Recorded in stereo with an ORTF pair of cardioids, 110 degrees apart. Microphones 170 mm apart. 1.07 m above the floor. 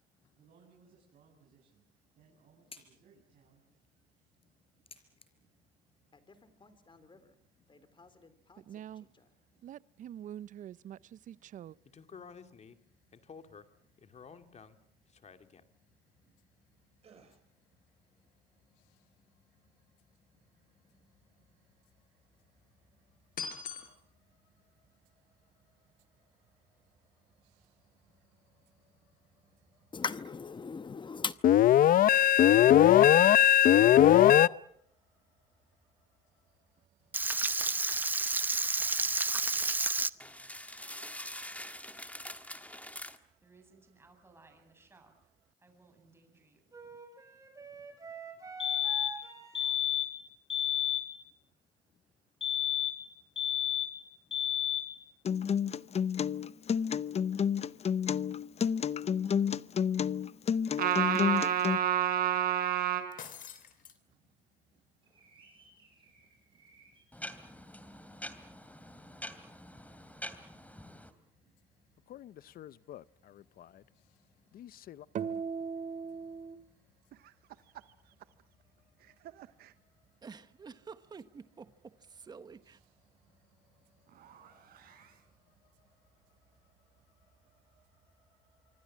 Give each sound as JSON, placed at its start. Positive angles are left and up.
{"t": 0.4, "sound": "a man speaking", "azimuth_deg": -55, "distance_m": 8.5}
{"t": 2.7, "sound": "a crack", "azimuth_deg": 35, "distance_m": 4.0}
{"t": 6.1, "sound": "a man speaking", "azimuth_deg": 30, "distance_m": 4.0}
{"t": 8.6, "sound": "a woman speaking", "azimuth_deg": -50, "distance_m": 0.7}
{"t": 11.8, "sound": "a man speaking", "azimuth_deg": 40, "distance_m": 2.5}
{"t": 17.0, "sound": "a gasp", "azimuth_deg": -40, "distance_m": 6.5}
{"t": 23.4, "sound": "breaking glass", "azimuth_deg": 60, "distance_m": 4.0}
{"t": 29.9, "sound": "a pop", "azimuth_deg": 30, "distance_m": 0.9}
{"t": 31.4, "sound": "an alarm", "azimuth_deg": 55, "distance_m": 0.6}
{"t": 37.1, "sound": "frying", "azimuth_deg": -10, "distance_m": 0.8}
{"t": 40.2, "sound": "dishes clattering", "azimuth_deg": 10, "distance_m": 1.8}
{"t": 43.4, "sound": "a woman speaking", "azimuth_deg": -15, "distance_m": 8.5}
{"t": 46.7, "sound": "a flute", "azimuth_deg": -20, "distance_m": 7.0}
{"t": 48.6, "sound": "a fire alarm", "azimuth_deg": 35, "distance_m": 5.5}
{"t": 55.2, "sound": "a guitar", "azimuth_deg": 40, "distance_m": 0.6}
{"t": 60.8, "sound": "a trumpet", "azimuth_deg": -60, "distance_m": 4.5}
{"t": 63.1, "sound": "breaking glass", "azimuth_deg": 55, "distance_m": 3.0}
{"t": 65.0, "sound": "a bird", "azimuth_deg": -30, "distance_m": 7.5}
{"t": 67.1, "sound": "ticking", "azimuth_deg": 10, "distance_m": 2.5}
{"t": 72.0, "sound": "a man speaking", "azimuth_deg": 60, "distance_m": 0.7}
{"t": 75.2, "sound": "a guitar", "azimuth_deg": -45, "distance_m": 2.0}
{"t": 77.1, "sound": "laughter", "azimuth_deg": -70, "distance_m": 1.0}
{"t": 80.2, "sound": "a giggle", "azimuth_deg": -25, "distance_m": 1.2}
{"t": 84.1, "sound": "a zipper", "azimuth_deg": -60, "distance_m": 6.5}